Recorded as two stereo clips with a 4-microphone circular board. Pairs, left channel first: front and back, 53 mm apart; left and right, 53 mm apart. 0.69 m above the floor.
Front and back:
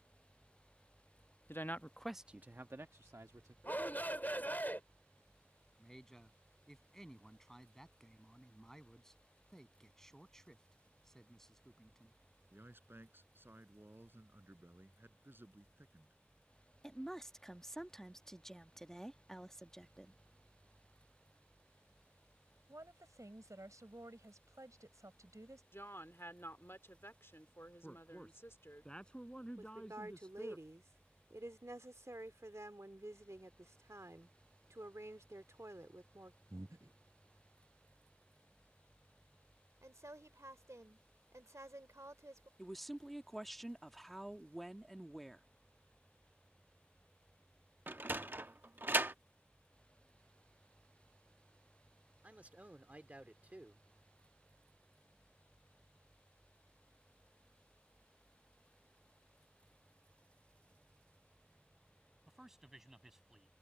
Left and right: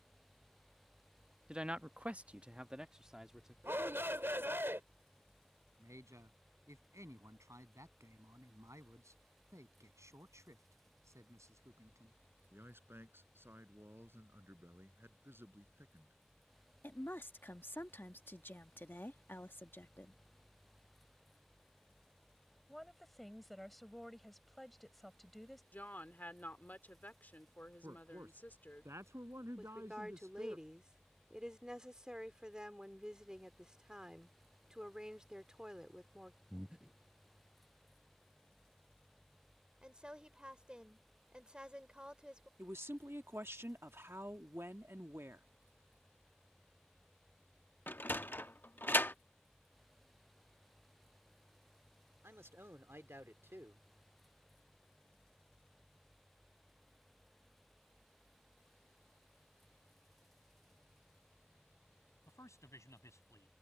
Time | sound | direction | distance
1.5 | a man speaking | 25° right | ?
3.6 | a shout | 55° right | ?
5.8 | a man speaking | 80° right | ?
12.5 | a man speaking | 130° right | ?
16.8 | a woman speaking | 80° left | ?
22.7 | a woman speaking | 175° left | ?
25.7 | a woman speaking | 35° left | ?
27.8 | a man speaking | 70° right | ?
29.6 | a woman speaking | 165° right | ?
36.5 | breathing | 165° right | ?
39.8 | a woman speaking | 160° right | ?
42.6 | a woman speaking | 85° right | ?
47.9 | a sliding door | 135° left | ?
52.2 | a man speaking | 120° right | ?
62.3 | a man speaking | 100° left | ?